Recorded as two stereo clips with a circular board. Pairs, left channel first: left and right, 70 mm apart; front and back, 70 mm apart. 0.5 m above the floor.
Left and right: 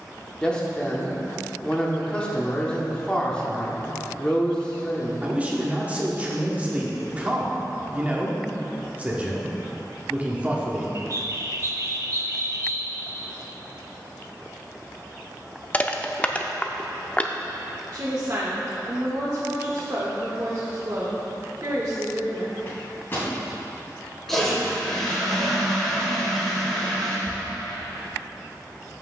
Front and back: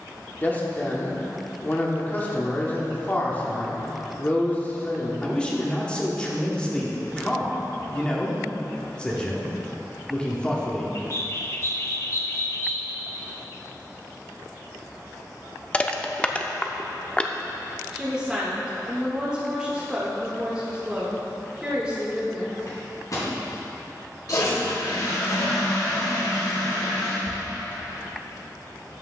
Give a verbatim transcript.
Just then, one of the customers at the far side rose suddenly. "I wish you were not so tremendously calm, you know," said Joe, looking thoughtfully. She was silent, and the once more she spoke, her voice was low, curiously rhythmic.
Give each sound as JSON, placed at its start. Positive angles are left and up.
{"t": 0.4, "sound": "a man speaking", "azimuth_deg": 30, "distance_m": 1.2}
{"t": 5.2, "sound": "a man speaking", "azimuth_deg": -60, "distance_m": 1.3}
{"t": 10.9, "sound": "a bird", "azimuth_deg": -50, "distance_m": 0.8}
{"t": 15.7, "sound": "crushing", "azimuth_deg": 50, "distance_m": 0.5}
{"t": 17.9, "sound": "a woman speaking", "azimuth_deg": -110, "distance_m": 1.3}
{"t": 22.7, "sound": "a microwave", "azimuth_deg": 35, "distance_m": 3.0}
{"t": 24.3, "sound": "a toilet flushing", "azimuth_deg": 5, "distance_m": 2.5}
{"t": 27.3, "sound": "a thud", "azimuth_deg": -25, "distance_m": 1.5}